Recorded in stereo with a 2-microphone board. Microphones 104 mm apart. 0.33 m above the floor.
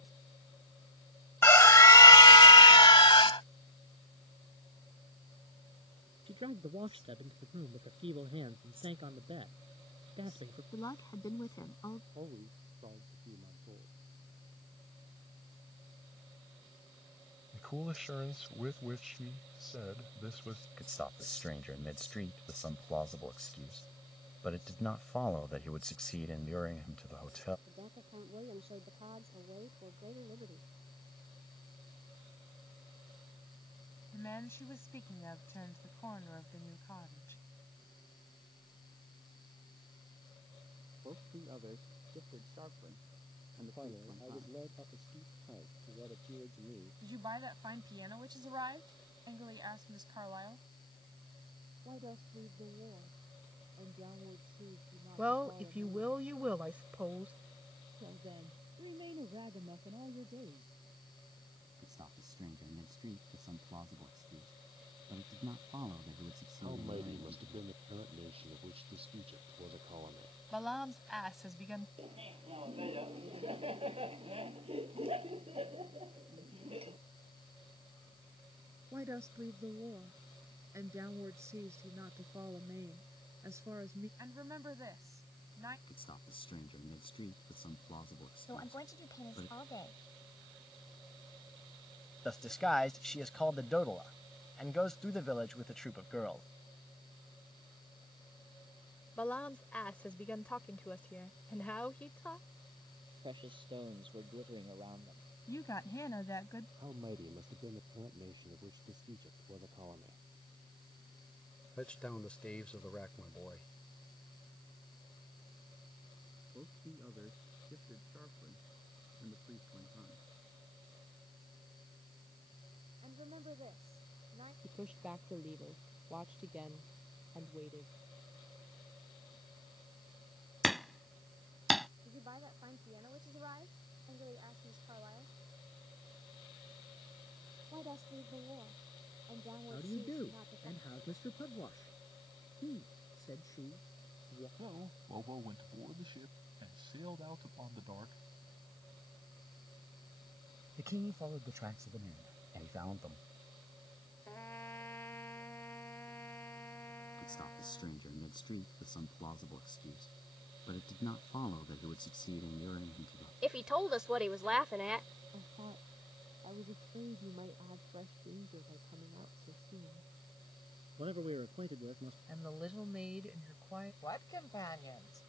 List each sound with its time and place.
1.4 s a scream: 25° left (ahead or behind); by 3.4 s 60° left (ahead or behind)
6.3 s a man speaking: 60° right (ahead or behind)
10.7 s a woman speaking: 35° left (ahead or behind)
12.2 s a man speaking: 80° right
17.5 s a man speaking: centre (ahead or behind)
20.8 s a man speaking: 10° left (ahead or behind)
27.7 s a woman speaking: 70° right (ahead or behind)
34.1 s a woman speaking: 25° left (ahead or behind)
41.0 s a man speaking: 45° right (ahead or behind)
43.8 s a man speaking: 5° right (ahead or behind)
47.0 s a woman speaking: 45° right (ahead or behind)
51.9 s a woman speaking: 55° right (ahead or behind)
55.2 s a woman speaking: 15° right (ahead or behind)
58.0 s a woman speaking: 50° right (ahead or behind)
61.8 s a man speaking: 40° right (ahead or behind)
66.6 s a man speaking: 70° right (ahead or behind)
70.5 s a woman speaking: centre (ahead or behind)
72.0 s laughter: 70° right (ahead or behind)
78.9 s a woman speaking: 30° right (ahead or behind)
84.2 s a woman speaking: 30° right (ahead or behind)
85.9 s a man speaking: 60° left (ahead or behind)
88.5 s a woman speaking: 35° left (ahead or behind)
92.2 s a man speaking: 5° left (ahead or behind)
99.2 s a woman speaking: 15° left (ahead or behind)
103.2 s a man speaking: 50° right (ahead or behind)
105.5 s a woman speaking: 30° left (ahead or behind)
106.8 s a man speaking: 45° right (ahead or behind)
111.8 s a man speaking: 10° left (ahead or behind)
116.5 s a man speaking: 10° right (ahead or behind)
123.0 s a woman speaking: 80° right
124.6 s a woman speaking: 10° right (ahead or behind)
130.6 s hammering: centre (ahead or behind)
132.1 s a woman speaking: 45° right (ahead or behind)
137.7 s a woman speaking: 30° right (ahead or behind)
139.7 s a man speaking: 35° left (ahead or behind)
144.6 s a man speaking: 55° right (ahead or behind)
150.8 s a man speaking: 30° right (ahead or behind)
154.3 s a trumpet: 25° left (ahead or behind)
157.2 s a man speaking: 45° left (ahead or behind)
163.4 s a woman speaking: 5° right (ahead or behind)
165.3 s a woman speaking: 80° right
171.0 s a man speaking: 70° right (ahead or behind)
172.3 s a woman speaking: 10° right (ahead or behind)
174.0 s a woman speaking: 40° left (ahead or behind)